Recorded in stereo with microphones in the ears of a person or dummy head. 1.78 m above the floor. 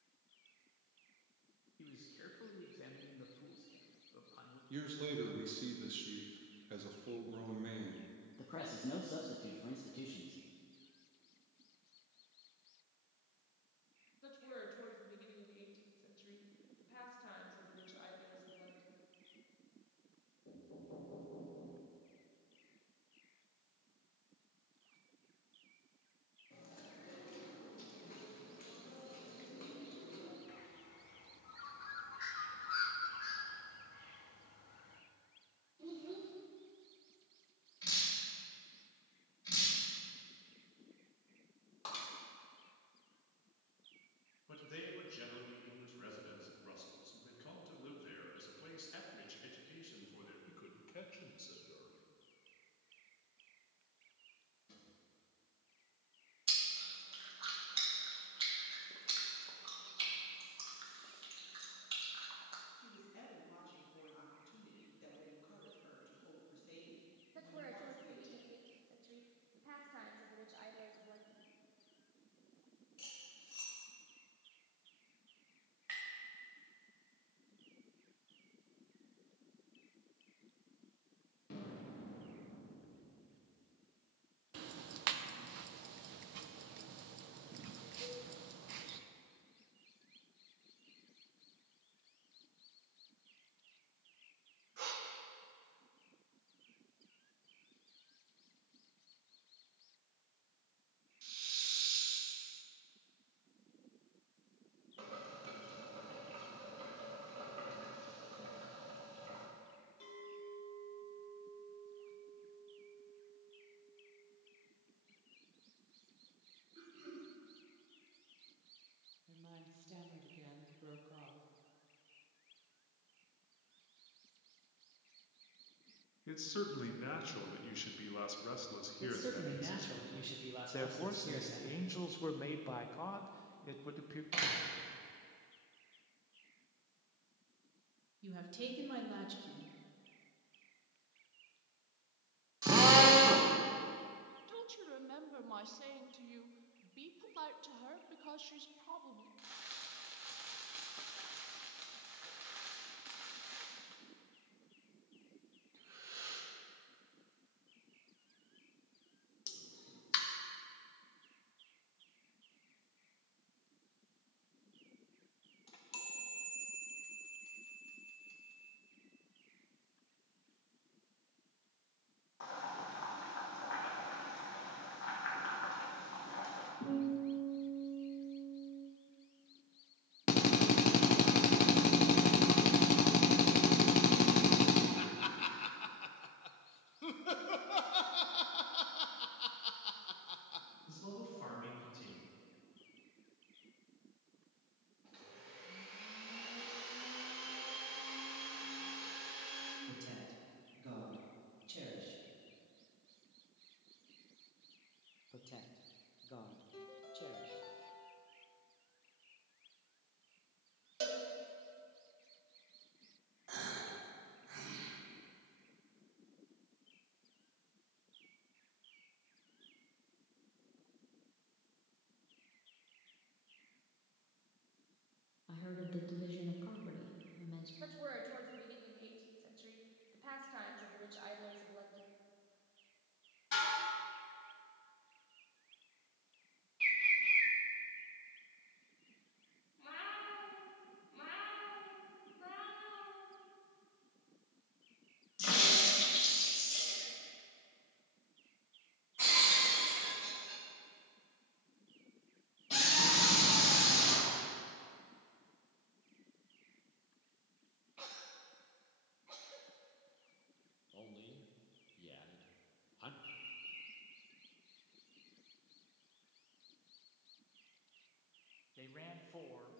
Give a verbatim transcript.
He was carefully examining the toolscape upon which Years later, we see the sheikh as a full grown man. The press is no substitute for institutions. Such were, towards the beginning of the eighteenth century, the pastimes of the rich idealist of London. But they were generally English residents in Brussels who had come to live there as a place at which education for their "We couldn't catch 'em," said Darwin. She was ever watching for an opportunity that would encourage her to hold crusade. Such When were, towards once the beginning of the eighteenth century, the pastimes of the rich idlers of London. Hermione stammered again and broke off. It's certainly natural that you should be less restless here. It's certainly Thaddeus natural that you should be less They're restless here. Horses. Angels were made by God. It would appear. You have taken my latchkey. Don't you remember my saying to you, be polite to her because she's probably... His love of farming continued. Protect, guard, cherish. Protect, guard, cherish. I heard of the division of property. Immense. Such were, towards the beginning of the eighteenth century, the pastimes of the rich idlers of London. Only, he added, I'm... They ran for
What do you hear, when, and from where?
1.8 s a man speaking: 60° left (ahead or behind), 0.6 m
4.7 s a man speaking: 40° right (ahead or behind), 0.7 m
8.4 s a man speaking: 30° left (ahead or behind), 0.7 m
14.2 s a woman speaking: 55° left (ahead or behind), 1.4 m
20.4 s knocking: 65° left (ahead or behind), 1.7 m
26.5 s chewing: 45° left (ahead or behind), 1.3 m
30.5 s a bird: 50° left (ahead or behind), 0.6 m
35.8 s a child speaking: 20° right (ahead or behind), 1.7 m
37.8 s dripping: 20° left (ahead or behind), 4 m
41.9 s breaking glass: 40° left (ahead or behind), 2.5 m
44.5 s a man speaking: 75° left (ahead or behind), 1.9 m
50.5 s a man speaking: 45° left (ahead or behind), 1.0 m
54.7 s a drawer: 55° left (ahead or behind), 2 m
56.5 s chewing: 35° right (ahead or behind), 1.2 m
62.8 s a woman speaking: 60° left (ahead or behind), 2.5 m
67.3 s a woman speaking: 55° right (ahead or behind), 0.7 m
73.0 s cutlery clinking: 25° left (ahead or behind), 2 m
75.9 s tapping: 20° right (ahead or behind), 2.5 m
81.5 s an explosion: 60° left (ahead or behind), 1.6 m
84.5 s ticking: 55° right (ahead or behind), 0.5 m
88.0 s a cowbell: 50° right (ahead or behind), 2 m
94.8 s breathing: 60° right (ahead or behind), 0.7 m
101.2 s a hiss: 40° right (ahead or behind), 0.7 m
105.0 s boiling: 40° right (ahead or behind), 1.6 m
110.0 s a clink: 40° left (ahead or behind), 3 m
116.8 s throat clearing: 35° right (ahead or behind), 3.5 m
119.3 s a woman speaking: 40° right (ahead or behind), 1.2 m
126.3 s a man speaking: 65° left (ahead or behind), 0.9 m
129.0 s a man speaking: 20° right (ahead or behind), 0.9 m
130.7 s a man speaking: 15° left (ahead or behind), 0.6 m
134.3 s a door slam: 40° right (ahead or behind), 1.3 m
138.2 s a woman speaking: 55° right (ahead or behind), 1.2 m
142.6 s a drill: 25° right (ahead or behind), 1.1 m
144.5 s a woman speaking: 60° right (ahead or behind), 0.5 m
149.4 s crumpling: 15° right (ahead or behind), 0.7 m
155.7 s breathing: 15° right (ahead or behind), 0.9 m
159.5 s a pop: 60° left (ahead or behind), 0.8 m
165.7 s a chime: 25° left (ahead or behind), 0.6 m
172.4 s boiling: 65° left (ahead or behind), 1.5 m
176.8 s a guitar: 80° left, 3.5 m
180.3 s a drill: 45° left (ahead or behind), 0.5 m
185.0 s laughter: 40° left (ahead or behind), 0.7 m
190.9 s a man speaking: 75° left (ahead or behind), 3.5 m
195.0 s a blender: 10° right (ahead or behind), 4 m
199.8 s a man speaking: 70° right (ahead or behind), 2.5 m
205.3 s a man speaking: 20° left (ahead or behind), 0.6 m
206.7 s a piano: 25° left (ahead or behind), 0.8 m
211.0 s a cowbell: 65° right (ahead or behind), 1.6 m
213.5 s a gasp: 75° right (ahead or behind), 0.9 m
225.5 s a woman speaking: 25° left (ahead or behind), 0.9 m
227.8 s a woman speaking: 30° right (ahead or behind), 1.2 m
233.5 s dishes clattering: 65° left (ahead or behind), 2.5 m
236.8 s a bird: centre (ahead or behind), 1.5 m
239.8 s a cat meowing: 55° left (ahead or behind), 1.9 m
245.4 s a crack: 75° left (ahead or behind), 3 m
249.2 s breaking glass: 15° right (ahead or behind), 3 m
252.7 s a scream: 40° left (ahead or behind), 1.9 m
258.0 s a cough: 5° right (ahead or behind), 0.9 m
260.9 s a man speaking: 25° left (ahead or behind), 0.8 m
263.2 s a bird: 25° left (ahead or behind), 3.5 m
268.8 s a man speaking: 10° left (ahead or behind), 0.8 m